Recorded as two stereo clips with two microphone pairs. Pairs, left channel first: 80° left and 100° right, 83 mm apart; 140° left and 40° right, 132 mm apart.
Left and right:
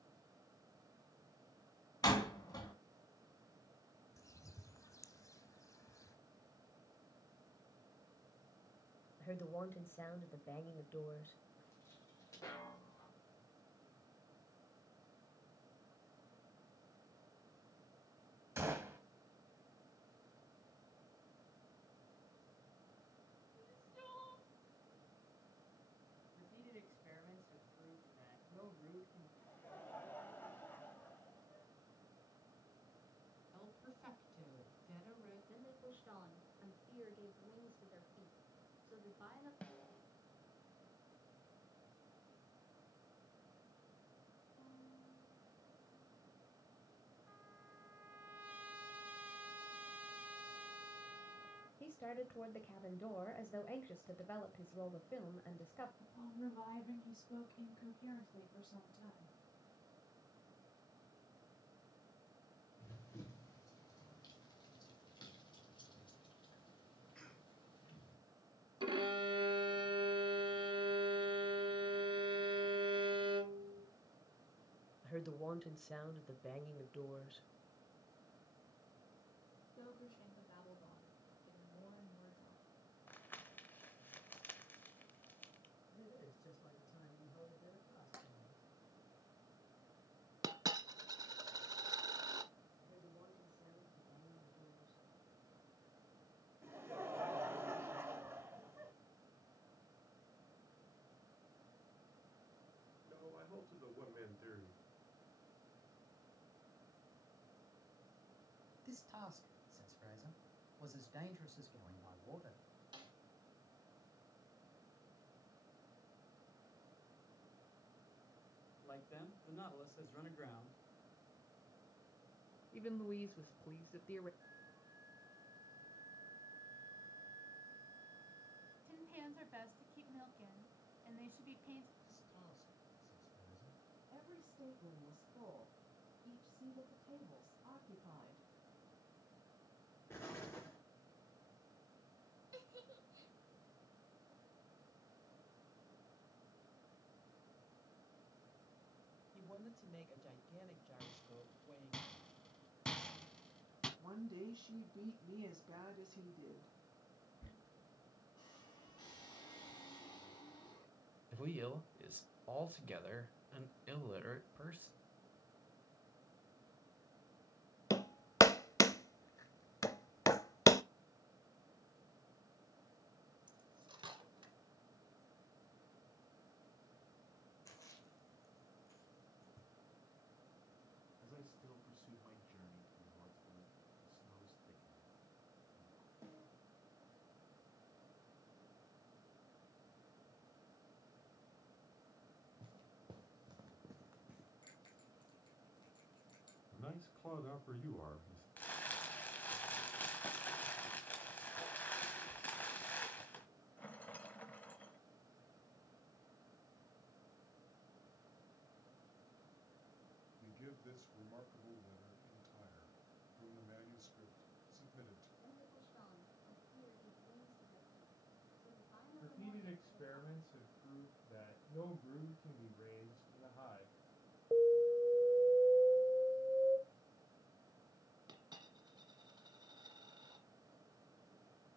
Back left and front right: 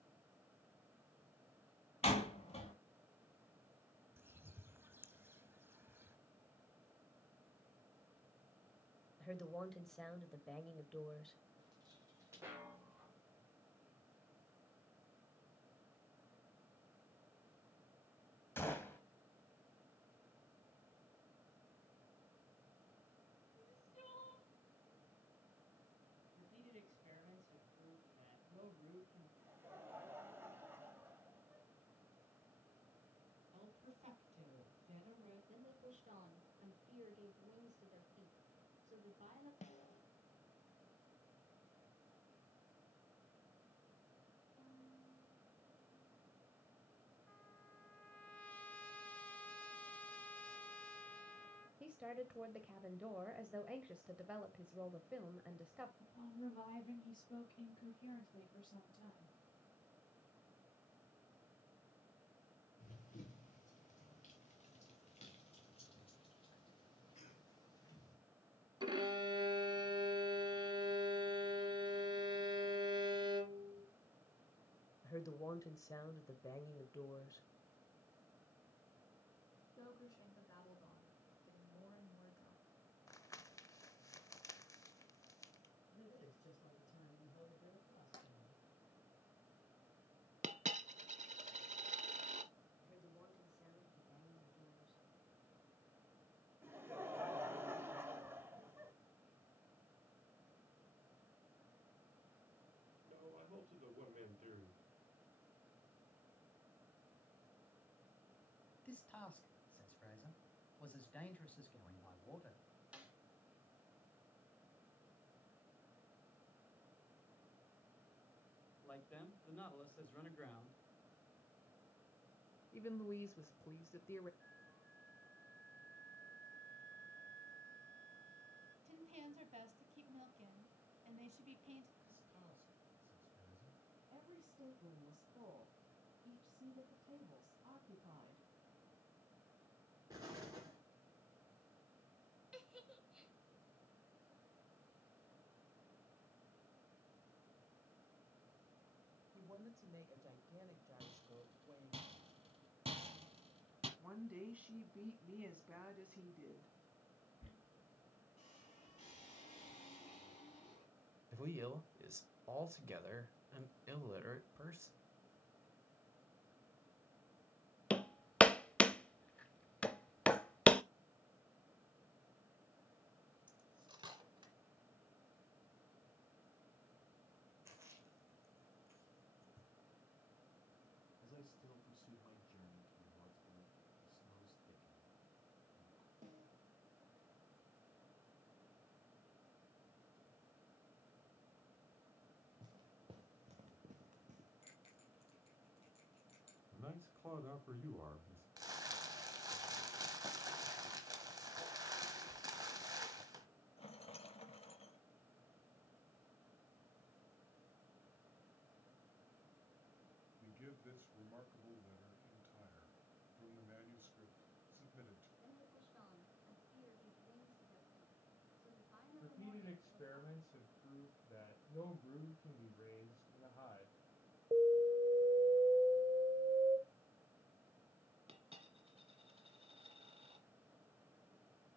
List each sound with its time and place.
2.0 s a door slam: 110° left, 2.5 m
4.2 s a bird: 30° left, 0.6 m
9.2 s a woman speaking: 55° left, 1.3 m
11.6 s footsteps: 15° left, 3 m; by 13.1 s 40° left, 2.5 m
18.6 s a gunshot: 150° right, 1.7 m
23.5 s crying: 155° left, 3 m
26.4 s a man speaking: 50° right, 2.5 m
29.4 s laughter: 25° left, 1.8 m
33.5 s a woman speaking: 15° right, 3.5 m
35.5 s a woman speaking: 35° right, 4 m
39.6 s a snare drum: 155° left, 0.5 m
44.6 s a violin: 50° left, 4.5 m
47.3 s a trumpet: 150° right, 1.1 m
51.8 s a woman speaking: 35° left, 1.1 m
56.0 s a woman speaking: 90° left, 4 m
62.8 s running footsteps: 135° left, 3 m; by 68.2 s 75° left, 4 m
67.2 s a cough: 155° left, 2.5 m
68.8 s a violin: 95° right, 1.0 m
75.0 s a woman speaking: 160° left, 1.1 m
79.8 s a woman speaking: 80° left, 4 m
83.1 s crumpling: 110° left, 0.6 m
85.9 s a man speaking: 125° left, 4.5 m
88.1 s tapping: 165° right, 2.5 m
90.4 s a dropped coin: 65° right, 0.6 m
92.8 s a woman speaking: 125° right, 3.5 m
96.6 s laughter: 95° right, 1.6 m
103.1 s a man speaking: 50° right, 4.5 m
108.8 s a man speaking: 145° right, 2 m
112.9 s a snare drum: 120° right, 3 m
118.8 s a man speaking: 70° left, 1.7 m
122.7 s a woman speaking: 105° left, 1.0 m
124.4 s a flute: 145° right, 2.5 m
128.8 s a woman speaking: 40° right, 1.6 m
132.0 s a man speaking: 35° left, 5.5 m
134.1 s a woman speaking: 80° right, 1.8 m
140.1 s an explosion: 20° left, 3.5 m
142.5 s a giggle: 120° right, 1.2 m
149.3 s a woman speaking: 25° right, 1.4 m
151.0 s a rattle: straight ahead, 1.2 m
154.0 s a woman speaking: 120° right, 2.5 m
157.4 s a squeak: 105° left, 5 m
161.3 s a man speaking: 75° right, 1.1 m
167.9 s hammering: 65° left, 0.5 m
173.5 s cutlery clinking: 90° right, 1.5 m
177.7 s a splash: 30° left, 2 m
181.2 s a man speaking: 175° right, 2.5 m
186.2 s a snare drum: 45° right, 3.5 m
192.6 s footsteps: 95° right, 2 m; by 194.5 s 20° right, 1.1 m
194.6 s a bell: 100° left, 3 m
196.7 s a man speaking: 20° left, 1.8 m
198.6 s crumpling: 15° left, 1.3 m
203.8 s a rattle: 145° left, 0.6 m
210.4 s a man speaking: 110° right, 1.9 m
215.4 s a woman speaking: 40° left, 4 m
219.2 s a man speaking: 85° left, 1.7 m
224.5 s an alarm: 10° right, 1.0 m
228.3 s a dropped coin: 75° right, 1.3 m